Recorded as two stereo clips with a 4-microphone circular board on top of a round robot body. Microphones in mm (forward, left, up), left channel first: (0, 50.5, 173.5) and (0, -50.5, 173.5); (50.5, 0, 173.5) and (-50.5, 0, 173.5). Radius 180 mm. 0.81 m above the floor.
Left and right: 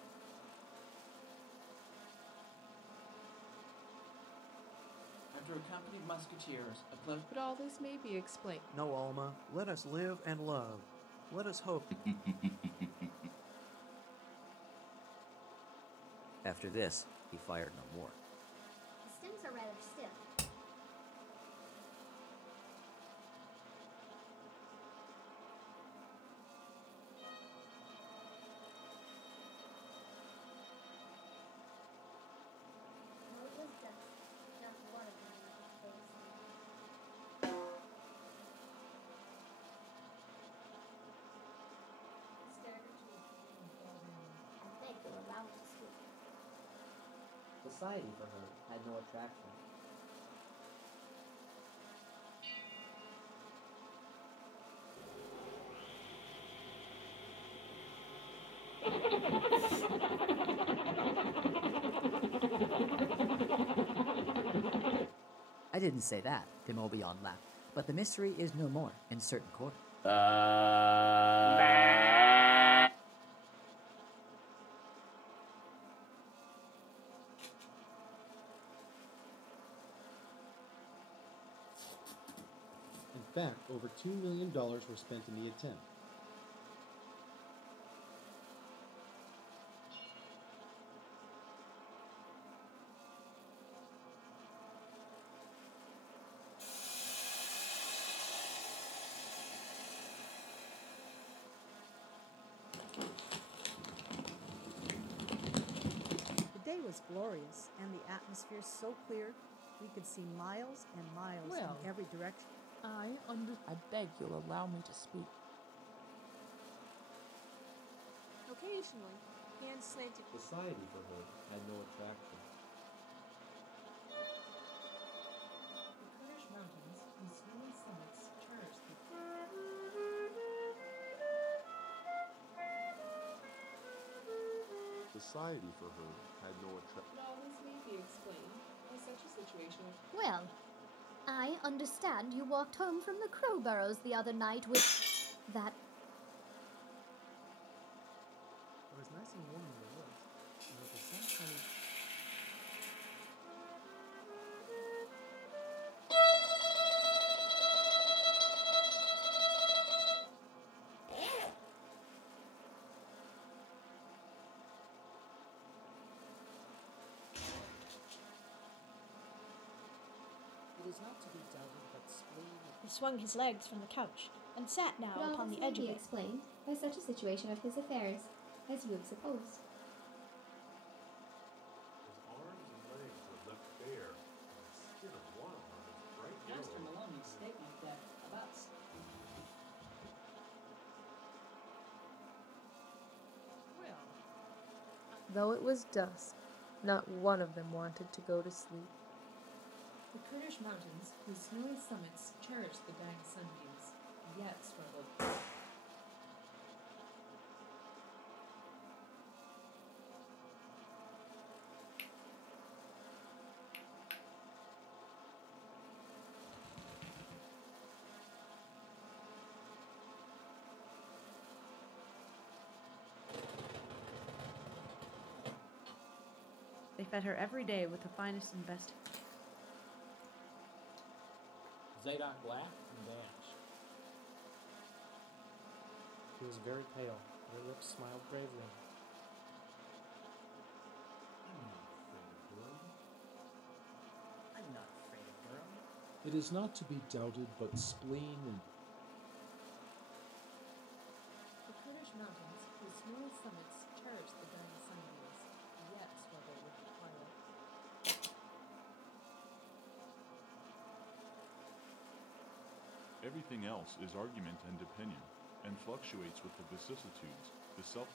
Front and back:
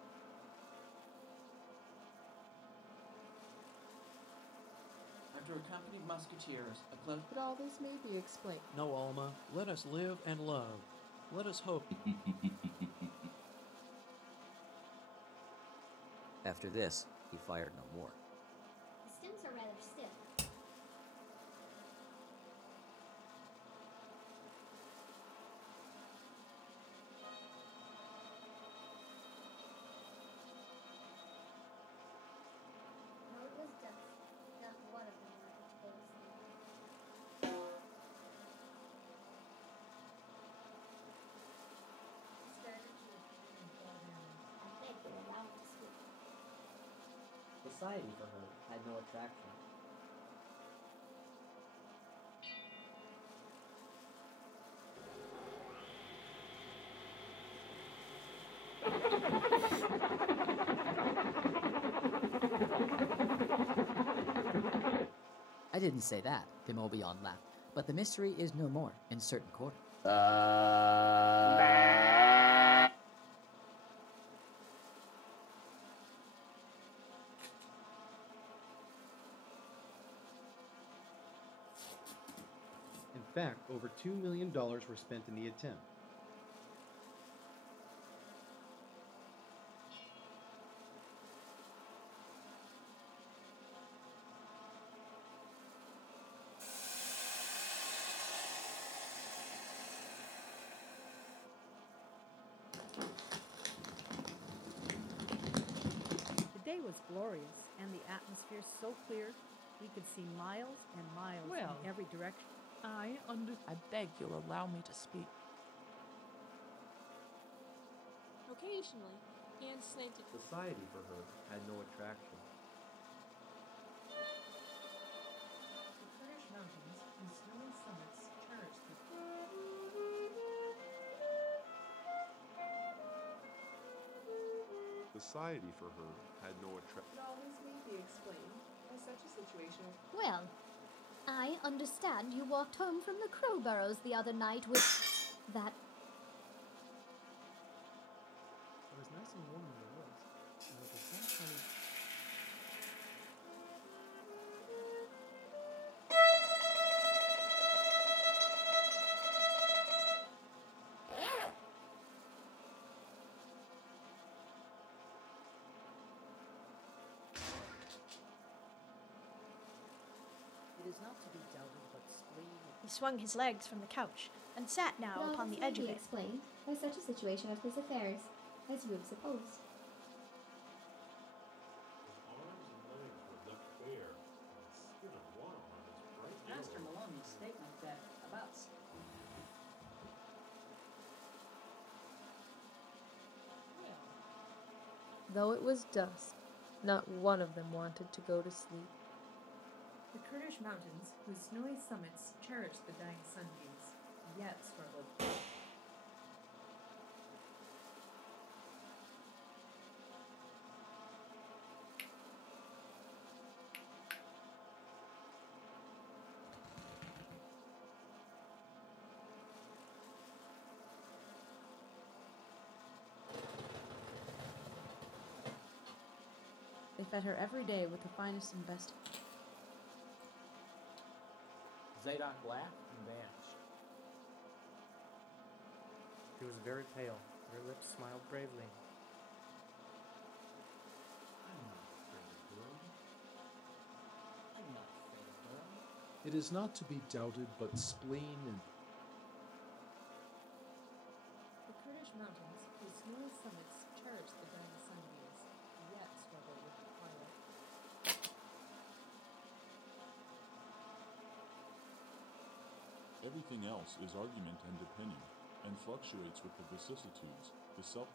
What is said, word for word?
After accompanied musketeers, a close... But all this may be explained. No, Alma. Let us live and love. Let us hope... After this, he fired no more. The stems are rather stiff. Society for her had no attraction. I didn't say that, Demobion laughed, but the mystery is no more in certain quarter. Uh... In fact, over two million dollars were spent in the attempt. The day was glorious, and the atmosphere so clear we could see miles and miles well, in every direction. I under... I beg you'll allow me to speak. Occasionally, hands slanted... Society for her had no attraction. The Flemish mountains and snowy summits charged the... Society for her had no attraction. It always may be explained by such a situation. Well... I understand you walked home from the Crowburrows the other night with that. It was nice and warm in the woods, and with the sun shining. It is not to be doubted, but spleen... He swung his legs from the couch, and sat now but upon the edge of it. Explained by such a situation of his affairs, as you have supposed. His arms and legs were left bare, and the skin of one arm was bright yellow. Master Maloney's statement that about... Well... Though it was dusk, not one of them wanted to go to sleep. The Kurdish mountains, whose snowy summits cherished the dying sunbeams, yet struggled. They fed her every day with the finest and best. Zadok laughed and vanished. She was very pale. Her lips smiled bravely. I'm not afraid of Broom. I'm not afraid of Broom. It is not to be doubted, but spleen and... The Kurdish mountains, whose snowy summits cherished the dying sunbeams, yet struggled with the twilight. Everything else is argument and opinion, and fluctuates with the vicissitudes, the self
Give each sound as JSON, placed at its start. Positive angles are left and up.
{"t": 5.3, "sound": "a woman speaking", "azimuth_deg": 135, "distance_m": 1.8}
{"t": 7.3, "sound": "a woman speaking", "azimuth_deg": 180, "distance_m": 1.0}
{"t": 8.7, "sound": "a man speaking", "azimuth_deg": -30, "distance_m": 0.6}
{"t": 11.9, "sound": "laughter", "azimuth_deg": 180, "distance_m": 1.3}
{"t": 16.4, "sound": "a man speaking", "azimuth_deg": 145, "distance_m": 0.6}
{"t": 19.1, "sound": "a woman speaking", "azimuth_deg": -10, "distance_m": 2.5}
{"t": 20.4, "sound": "hammering", "azimuth_deg": 165, "distance_m": 3.5}
{"t": 27.2, "sound": "a violin", "azimuth_deg": 140, "distance_m": 2.5}
{"t": 33.2, "sound": "a woman speaking", "azimuth_deg": 120, "distance_m": 3.5}
{"t": 37.4, "sound": "a snare drum", "azimuth_deg": 155, "distance_m": 2.5}
{"t": 42.4, "sound": "a woman speaking", "azimuth_deg": 100, "distance_m": 4.0}
{"t": 44.6, "sound": "a woman speaking", "azimuth_deg": 145, "distance_m": 3.5}
{"t": 47.6, "sound": "a man speaking", "azimuth_deg": -135, "distance_m": 1.5}
{"t": 52.4, "sound": "a bell", "azimuth_deg": -45, "distance_m": 1.2}
{"t": 55.0, "sound": "sawing", "azimuth_deg": 100, "distance_m": 0.7}
{"t": 58.8, "sound": "a zipper", "azimuth_deg": 60, "distance_m": 1.1}
{"t": 65.7, "sound": "a man speaking", "azimuth_deg": 40, "distance_m": 0.6}
{"t": 70.0, "sound": "a scream", "azimuth_deg": 30, "distance_m": 0.6}
{"t": 77.4, "sound": "scissors", "azimuth_deg": 105, "distance_m": 1.6}
{"t": 81.5, "sound": "tape being pulled", "azimuth_deg": 45, "distance_m": 1.6}
{"t": 83.1, "sound": "a man speaking", "azimuth_deg": 75, "distance_m": 0.8}
{"t": 89.9, "sound": "a bell", "azimuth_deg": 45, "distance_m": 1.1}
{"t": 96.6, "sound": "a hiss", "azimuth_deg": 110, "distance_m": 3.5}
{"t": 102.7, "sound": "crumpling", "azimuth_deg": 125, "distance_m": 1.0}
{"t": 106.5, "sound": "a woman speaking", "azimuth_deg": -120, "distance_m": 0.8}
{"t": 111.4, "sound": "a woman speaking", "azimuth_deg": 70, "distance_m": 0.6}
{"t": 113.7, "sound": "a woman speaking", "azimuth_deg": -85, "distance_m": 0.5}
{"t": 118.5, "sound": "a woman speaking", "azimuth_deg": -30, "distance_m": 0.6}
{"t": 120.3, "sound": "a man speaking", "azimuth_deg": 75, "distance_m": 1.0}
{"t": 124.1, "sound": "a violin", "azimuth_deg": 145, "distance_m": 2.0}
{"t": 126.0, "sound": "a woman speaking", "azimuth_deg": 115, "distance_m": 4.0}
{"t": 129.1, "sound": "a flute", "azimuth_deg": 5, "distance_m": 3.0}
{"t": 135.1, "sound": "a man speaking", "azimuth_deg": 100, "distance_m": 0.7}
{"t": 137.1, "sound": "a woman speaking", "azimuth_deg": -115, "distance_m": 2.0}
{"t": 140.1, "sound": "a woman speaking", "azimuth_deg": -40, "distance_m": 0.8}
{"t": 144.7, "sound": "breaking glass", "azimuth_deg": 115, "distance_m": 1.2}
{"t": 148.9, "sound": "a man speaking", "azimuth_deg": -35, "distance_m": 1.0}
{"t": 150.6, "sound": "frying", "azimuth_deg": 60, "distance_m": 2.0}
{"t": 153.4, "sound": "a flute", "azimuth_deg": 10, "distance_m": 1.0}
{"t": 156.1, "sound": "a violin", "azimuth_deg": 120, "distance_m": 1.1}
{"t": 161.1, "sound": "a zipper", "azimuth_deg": 75, "distance_m": 0.7}
{"t": 167.3, "sound": "a gunshot", "azimuth_deg": 100, "distance_m": 2.5}
{"t": 170.8, "sound": "a man speaking", "azimuth_deg": -105, "distance_m": 1.2}
{"t": 172.8, "sound": "a woman speaking", "azimuth_deg": 85, "distance_m": 0.9}
{"t": 175.2, "sound": "a woman speaking", "azimuth_deg": -130, "distance_m": 1.6}
{"t": 182.1, "sound": "a man speaking", "azimuth_deg": 160, "distance_m": 2.5}
{"t": 186.4, "sound": "a man speaking", "azimuth_deg": -110, "distance_m": 2.5}
{"t": 188.8, "sound": "a drawer", "azimuth_deg": 70, "distance_m": 3.0}
{"t": 193.7, "sound": "a woman speaking", "azimuth_deg": -175, "distance_m": 1.1}
{"t": 195.3, "sound": "a woman speaking", "azimuth_deg": 40, "distance_m": 0.5}
{"t": 200.1, "sound": "a woman speaking", "azimuth_deg": -110, "distance_m": 1.9}
{"t": 205.2, "sound": "a gunshot", "azimuth_deg": 160, "distance_m": 0.5}
{"t": 212.0, "sound": "cutlery clinking", "azimuth_deg": 85, "distance_m": 1.2}
{"t": 216.4, "sound": "a squeak", "azimuth_deg": 60, "distance_m": 1.8}
{"t": 223.3, "sound": "a rattle", "azimuth_deg": -130, "distance_m": 1.1}
{"t": 227.0, "sound": "a woman speaking", "azimuth_deg": 20, "distance_m": 1.1}
{"t": 229.0, "sound": "chewing", "azimuth_deg": 35, "distance_m": 1.8}
{"t": 231.9, "sound": "a man speaking", "azimuth_deg": 55, "distance_m": 1.4}
{"t": 236.4, "sound": "a man speaking", "azimuth_deg": -70, "distance_m": 1.1}
{"t": 241.4, "sound": "a man speaking", "azimuth_deg": 120, "distance_m": 3.5}
{"t": 244.5, "sound": "a man speaking", "azimuth_deg": 160, "distance_m": 1.7}
{"t": 246.2, "sound": "a man speaking", "azimuth_deg": -95, "distance_m": 0.8}
{"t": 247.7, "sound": "a cupboard door", "azimuth_deg": -120, "distance_m": 1.0}
{"t": 251.7, "sound": "a woman speaking", "azimuth_deg": 135, "distance_m": 1.1}
{"t": 258.0, "sound": "scissors", "azimuth_deg": 105, "distance_m": 1.1}
{"t": 263.2, "sound": "a man speaking", "azimuth_deg": 170, "distance_m": 0.8}